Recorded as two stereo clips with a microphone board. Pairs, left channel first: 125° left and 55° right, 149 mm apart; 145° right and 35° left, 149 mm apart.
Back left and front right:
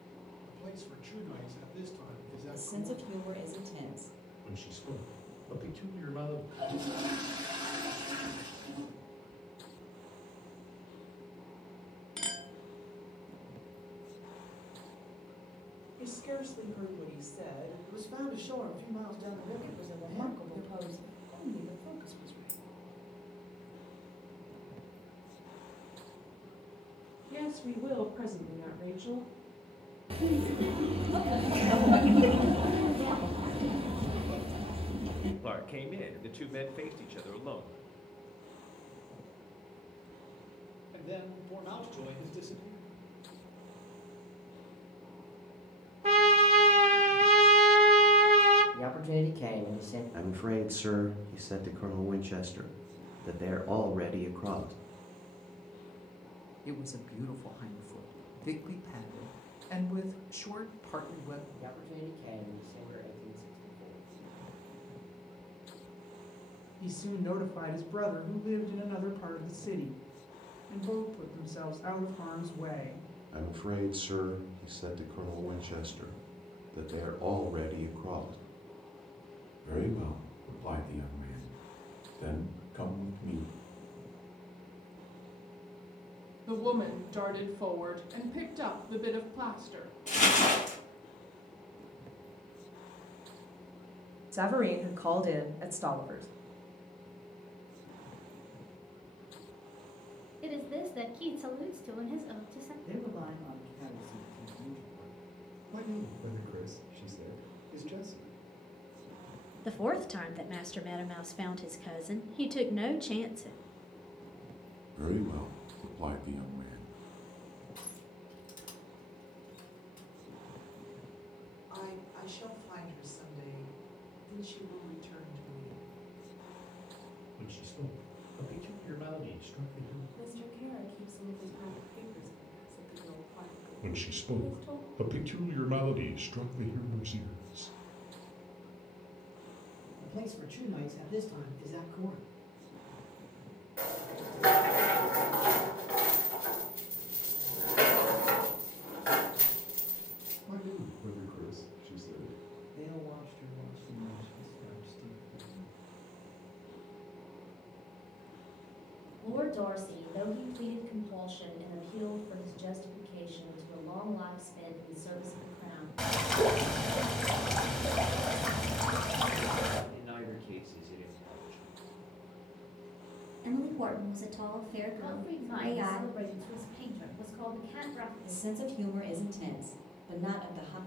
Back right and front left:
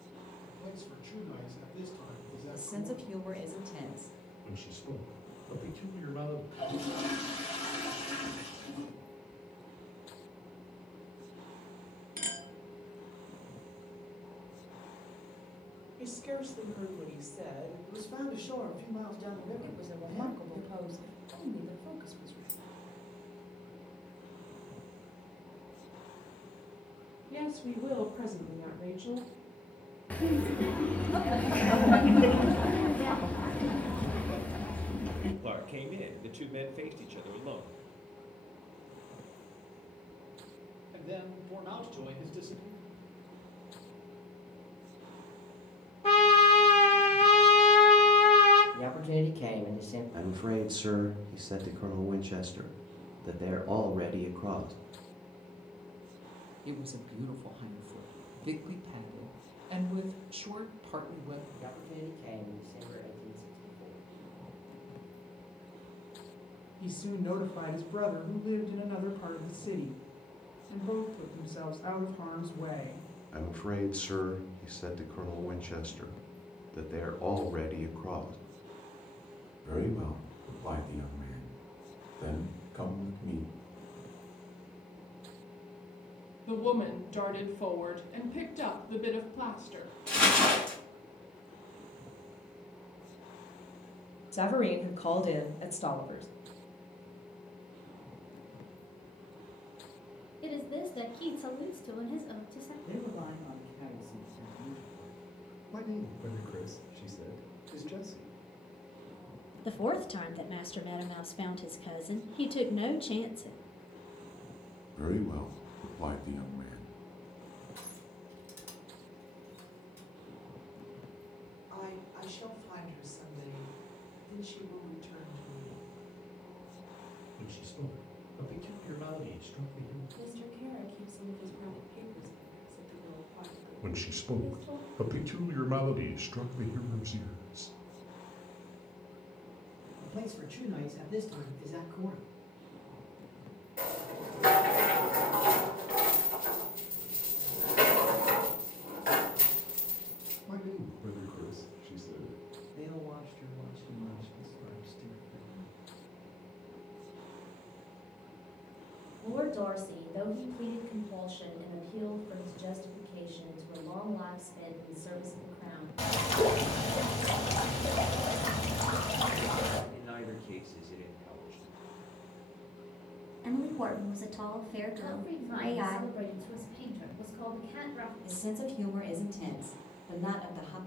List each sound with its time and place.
0.5 s a man speaking: 150° right, 1.1 m
2.5 s a woman speaking: 45° right, 0.7 m
4.4 s a man speaking: 145° right, 2 m
6.5 s a toilet flushing: 110° right, 0.9 m
12.2 s a clink: 40° left, 0.8 m
16.0 s a woman speaking: 120° left, 1.9 m
17.9 s a man speaking: 100° right, 1.0 m
19.6 s a woman speaking: 20° right, 0.8 m
22.5 s keys jangling: 15° left, 0.7 m
27.3 s a woman speaking: 165° right, 1.4 m
30.1 s laughter: 70° right, 0.5 m
35.4 s a man speaking: 45° left, 0.5 m
40.9 s a man speaking: 90° left, 1.3 m
46.0 s a trumpet: 100° right, 0.9 m
48.7 s a man speaking: 170° right, 1.0 m
50.1 s a man speaking: 10° left, 0.5 m
56.6 s a woman speaking: 60° left, 0.6 m
61.5 s a man speaking: 100° right, 1.8 m
66.8 s a woman speaking: 175° left, 0.9 m
73.3 s a man speaking: 70° right, 0.7 m
79.6 s a man speaking: 145° left, 1.6 m
86.5 s a woman speaking: 115° right, 0.9 m
90.1 s crumpling: 130° left, 1.6 m
94.3 s a woman speaking: 125° right, 0.7 m
100.4 s a woman speaking: 130° right, 0.7 m
102.8 s a man speaking: 150° right, 1.4 m
105.7 s a man speaking: 80° right, 0.9 m
109.7 s a woman speaking: 155° right, 0.5 m
115.0 s a man speaking: 95° right, 0.5 m
117.8 s crushing: 105° left, 1.4 m
121.7 s a woman speaking: 175° right, 1.7 m
127.4 s a man speaking: 160° right, 2.0 m
130.2 s a woman speaking: 50° left, 1.3 m
133.8 s a man speaking: 30° right, 0.6 m
140.0 s a man speaking: 100° left, 1.9 m
143.8 s a rattle: 155° right, 2 m
150.5 s a man speaking: 95° right, 1.4 m
152.8 s a man speaking: 130° left, 1.5 m
159.2 s a woman speaking: 145° left, 1.6 m
166.0 s a bird: 150° right, 0.7 m
169.9 s a man speaking: 70° right, 0.5 m
173.4 s a woman speaking: 60° right, 1.0 m
175.0 s a woman speaking: 165° right, 1.7 m
178.2 s a woman speaking: 95° right, 1.9 m